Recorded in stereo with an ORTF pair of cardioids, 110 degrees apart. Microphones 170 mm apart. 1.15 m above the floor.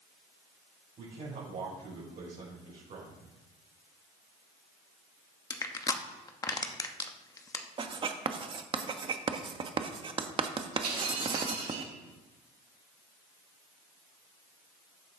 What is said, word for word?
We cannot walk to the place I have described.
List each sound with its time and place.
1.0 s a man speaking: 50° right, 5 m
5.5 s crushing: 20° left, 1.2 m
7.8 s writing: 30° right, 1.0 m
10.8 s breaking glass: 65° right, 5 m